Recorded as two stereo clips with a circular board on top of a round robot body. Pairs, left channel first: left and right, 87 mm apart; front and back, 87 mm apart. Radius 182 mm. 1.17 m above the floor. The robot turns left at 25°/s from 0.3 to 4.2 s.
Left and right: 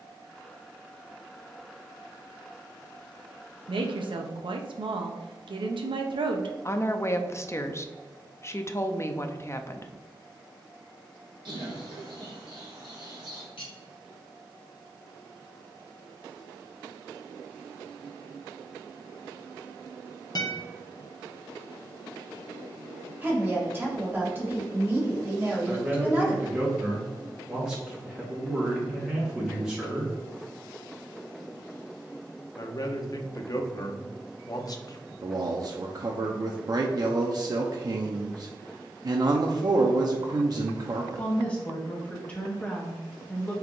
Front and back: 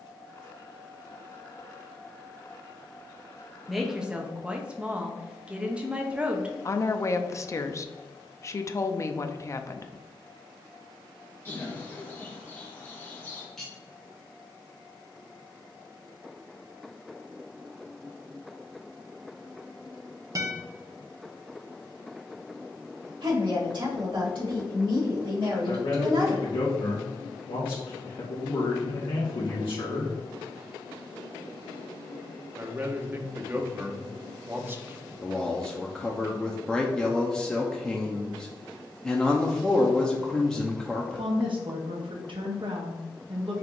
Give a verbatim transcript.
Make yourself quite small. Get into my throat. On our way up the stairs, she told me what had happened. Henrietta Temple about to be immediately married to another. The governor wants to have a word and a half with you, sir. I rather think the governor wants to. The walls were covered with bright yellow silk hangings, and on the floor was a crimson carpet. On this one, Rupert turned round and looked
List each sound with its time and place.
3.7 s a woman speaking: 90° right, 0.6 m; by 6.5 s 105° right, 0.6 m
6.7 s a woman speaking: 45° left, 0.6 m
11.4 s a bird: 65° right, 0.9 m
13.6 s cutlery clinking: 85° left, 0.7 m
20.4 s a guitar: 130° left, 0.6 m
23.2 s a woman speaking: 155° right, 1.9 m
25.6 s a man speaking: 10° right, 1.3 m
32.6 s a man speaking: 120° left, 0.8 m
35.2 s a man speaking: 80° right, 0.7 m
41.1 s a woman speaking: 165° left, 0.7 m